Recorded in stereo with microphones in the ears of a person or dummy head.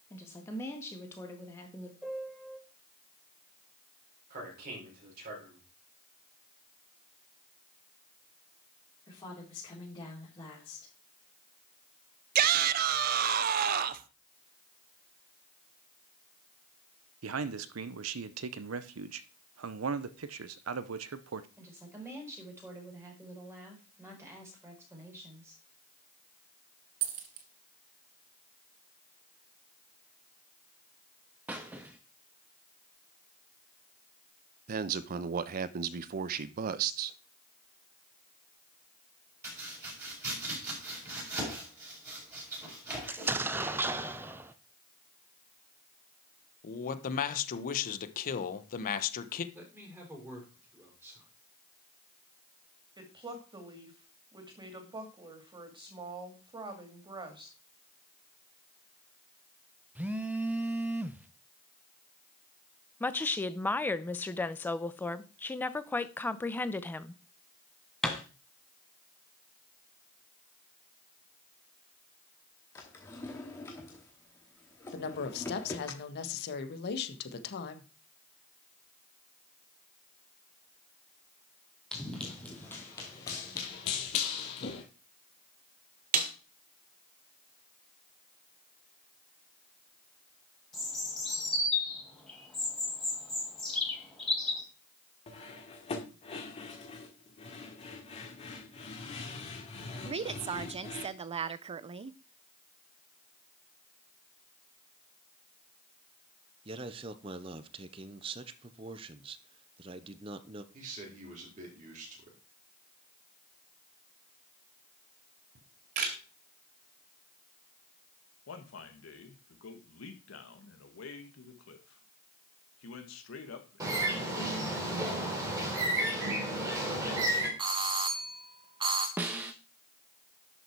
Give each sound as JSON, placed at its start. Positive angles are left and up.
{"t": 0.1, "sound": "a woman speaking", "side_deg": 15, "distance_m": 2.0}
{"t": 2.0, "sound": "a piano", "side_deg": -5, "distance_m": 5.0}
{"t": 4.3, "sound": "a man speaking", "side_deg": -50, "distance_m": 5.0}
{"t": 9.1, "sound": "a woman speaking", "side_deg": 25, "distance_m": 3.5}
{"t": 12.3, "sound": "a shout", "side_deg": -50, "distance_m": 0.7}
{"t": 17.2, "sound": "a man speaking", "side_deg": -90, "distance_m": 0.8}
{"t": 21.6, "sound": "a woman speaking", "side_deg": -15, "distance_m": 4.5}
{"t": 27.0, "sound": "a dropped coin", "side_deg": -45, "distance_m": 1.8}
{"t": 31.5, "sound": "a squeak", "side_deg": -10, "distance_m": 0.9}
{"t": 34.7, "sound": "a man speaking", "side_deg": -50, "distance_m": 0.8}
{"t": 39.4, "sound": "chopping", "side_deg": -15, "distance_m": 5.5}
{"t": 43.1, "sound": "an explosion", "side_deg": -10, "distance_m": 0.6}
{"t": 46.6, "sound": "a man speaking", "side_deg": 50, "distance_m": 1.1}
{"t": 49.5, "sound": "a man speaking", "side_deg": -15, "distance_m": 5.5}
{"t": 53.0, "sound": "a woman speaking", "side_deg": -25, "distance_m": 2.5}
{"t": 60.0, "sound": "a phone buzzing", "side_deg": -10, "distance_m": 0.7}
{"t": 63.0, "sound": "a woman speaking", "side_deg": 10, "distance_m": 0.6}
{"t": 68.0, "sound": "a thud", "side_deg": 0, "distance_m": 1.5}
{"t": 72.8, "sound": "a drawer", "side_deg": 10, "distance_m": 1.0}
{"t": 74.9, "sound": "a woman speaking", "side_deg": 65, "distance_m": 1.5}
{"t": 81.9, "sound": "running footsteps", "side_deg": 0, "distance_m": 2.0}
{"t": 86.1, "sound": "a snare drum", "side_deg": -45, "distance_m": 1.2}
{"t": 90.7, "sound": "a bird", "side_deg": 5, "distance_m": 3.5}
{"t": 95.3, "sound": "cutlery clinking", "side_deg": 30, "distance_m": 2.0}
{"t": 100.0, "sound": "a woman speaking", "side_deg": -35, "distance_m": 0.6}
{"t": 106.7, "sound": "a man speaking", "side_deg": -30, "distance_m": 0.9}
{"t": 110.7, "sound": "a man speaking", "side_deg": -40, "distance_m": 4.0}
{"t": 115.5, "sound": "a camera shutter", "side_deg": -55, "distance_m": 2.5}
{"t": 118.5, "sound": "a man speaking", "side_deg": 75, "distance_m": 1.8}
{"t": 123.8, "sound": "a bird", "side_deg": -20, "distance_m": 3.5}
{"t": 127.6, "sound": "a doorbell", "side_deg": -30, "distance_m": 1.5}
{"t": 129.2, "sound": "a snare drum", "side_deg": -15, "distance_m": 0.7}